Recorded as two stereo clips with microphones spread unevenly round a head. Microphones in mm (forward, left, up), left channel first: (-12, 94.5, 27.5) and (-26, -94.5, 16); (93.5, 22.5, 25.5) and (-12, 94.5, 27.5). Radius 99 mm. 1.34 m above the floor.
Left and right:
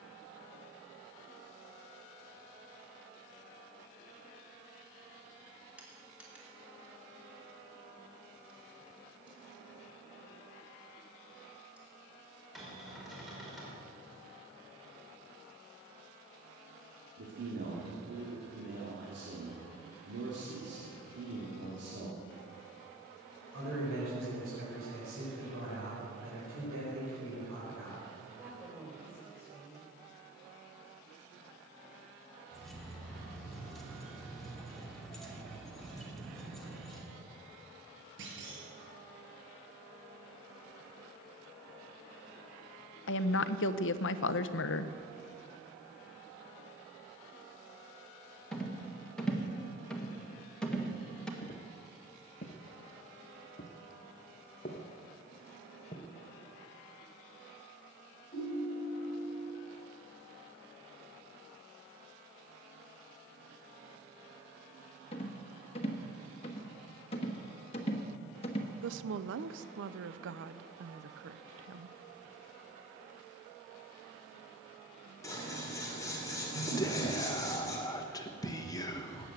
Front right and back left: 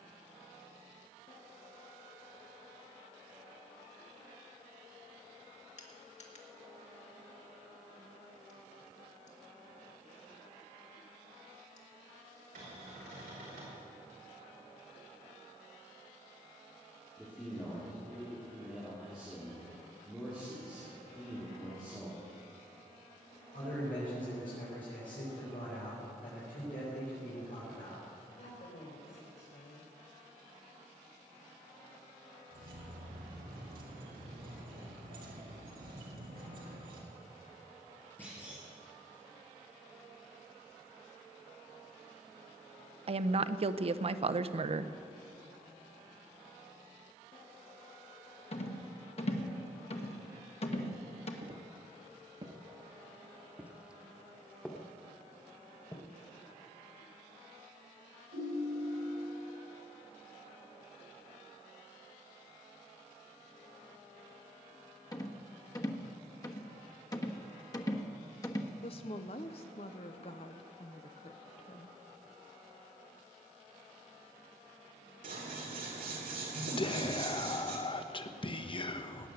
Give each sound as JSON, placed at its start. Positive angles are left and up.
{"t": 5.8, "sound": "crushing", "azimuth_deg": -10, "distance_m": 2.5}
{"t": 12.6, "sound": "a cupboard door", "azimuth_deg": 175, "distance_m": 5.0}
{"t": 17.2, "sound": "a man speaking", "azimuth_deg": -125, "distance_m": 2.5}
{"t": 23.5, "sound": "a man speaking", "azimuth_deg": -75, "distance_m": 5.0}
{"t": 28.4, "sound": "a woman speaking", "azimuth_deg": -10, "distance_m": 4.0}
{"t": 32.5, "sound": "keys jangling", "azimuth_deg": 175, "distance_m": 2.5}
{"t": 38.2, "sound": "a clunk", "azimuth_deg": -115, "distance_m": 4.0}
{"t": 43.1, "sound": "a woman speaking", "azimuth_deg": 105, "distance_m": 0.8}
{"t": 48.5, "sound": "a rattle", "azimuth_deg": 0, "distance_m": 1.7}
{"t": 51.4, "sound": "footsteps", "azimuth_deg": 130, "distance_m": 1.9}
{"t": 58.3, "sound": "a ringtone", "azimuth_deg": 145, "distance_m": 4.0}
{"t": 65.1, "sound": "a rattle", "azimuth_deg": 25, "distance_m": 1.3}
{"t": 68.8, "sound": "a woman speaking", "azimuth_deg": -85, "distance_m": 0.7}
{"t": 75.2, "sound": "scissors", "azimuth_deg": 160, "distance_m": 3.0}
{"t": 76.8, "sound": "whispering", "azimuth_deg": 15, "distance_m": 1.3}